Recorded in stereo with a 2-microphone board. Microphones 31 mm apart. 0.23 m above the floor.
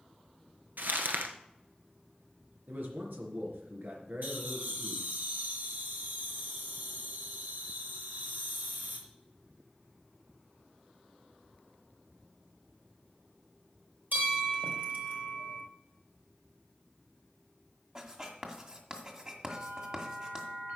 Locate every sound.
0.8 s crumpling: 75° right (ahead or behind), 1.3 m
2.7 s a man speaking: 70° right (ahead or behind), 3 m
4.2 s laughter: 70° right (ahead or behind), 4.5 m
14.1 s a bell: 80° right, 6 m
17.9 s writing: 25° right (ahead or behind), 1.8 m
19.5 s a bell: 75° right (ahead or behind), 3 m